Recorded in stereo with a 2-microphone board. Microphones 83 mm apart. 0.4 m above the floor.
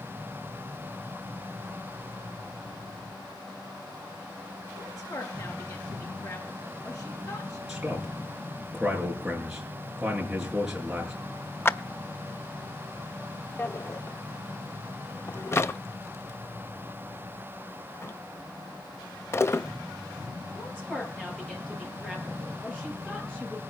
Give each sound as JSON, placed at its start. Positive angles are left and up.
{"t": 4.8, "sound": "a woman speaking", "side_deg": 45, "distance_m": 7.5}
{"t": 7.7, "sound": "a man speaking", "side_deg": -5, "distance_m": 6.5}
{"t": 11.7, "sound": "a clap", "side_deg": 30, "distance_m": 0.6}
{"t": 13.6, "sound": "a drawer", "side_deg": 30, "distance_m": 0.6}
{"t": 20.6, "sound": "a woman speaking", "side_deg": 10, "distance_m": 10.0}